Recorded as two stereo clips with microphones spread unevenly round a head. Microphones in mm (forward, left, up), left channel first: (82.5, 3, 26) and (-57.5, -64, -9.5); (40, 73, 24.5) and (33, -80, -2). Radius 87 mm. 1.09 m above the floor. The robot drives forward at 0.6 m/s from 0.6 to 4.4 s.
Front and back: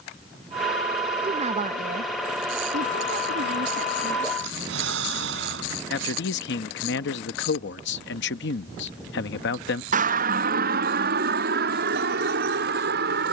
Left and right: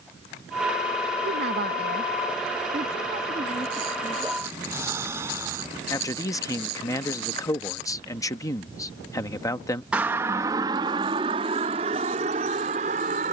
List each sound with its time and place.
1.2 s a woman speaking: 105° right; by 4.3 s 155° right
4.4 s breathing: 170° right
5.9 s a man speaking: 15° left
9.9 s a siren: 170° right; by 13.3 s 140° right